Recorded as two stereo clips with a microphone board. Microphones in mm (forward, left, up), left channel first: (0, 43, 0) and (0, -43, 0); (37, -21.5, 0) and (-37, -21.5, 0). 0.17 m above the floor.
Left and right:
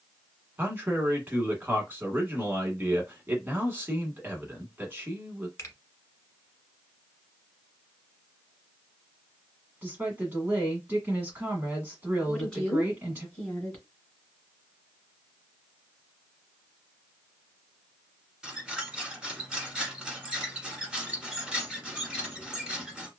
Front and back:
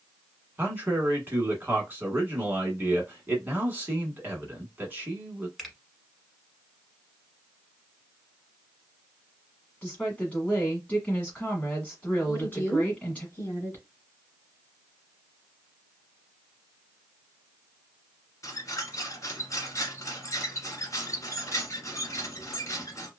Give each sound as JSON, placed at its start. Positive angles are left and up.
{"t": 0.6, "sound": "a man speaking", "azimuth_deg": -140, "distance_m": 1.2}
{"t": 5.6, "sound": "a finger snap", "azimuth_deg": 95, "distance_m": 1.0}
{"t": 9.8, "sound": "a woman speaking", "azimuth_deg": -50, "distance_m": 1.4}
{"t": 12.3, "sound": "a woman speaking", "azimuth_deg": 20, "distance_m": 1.7}
{"t": 18.4, "sound": "a squeak", "azimuth_deg": -10, "distance_m": 1.3}